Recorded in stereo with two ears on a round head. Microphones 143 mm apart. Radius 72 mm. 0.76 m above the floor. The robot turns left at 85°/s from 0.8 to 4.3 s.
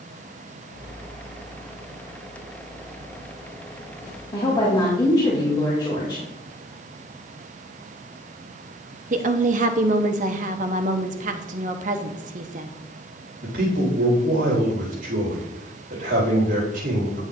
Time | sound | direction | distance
4.3 | a woman speaking | 30° left (ahead or behind) | 2 m
9.1 | a woman speaking | 50° right (ahead or behind) | 0.9 m
13.4 | a man speaking | 55° right (ahead or behind) | 4 m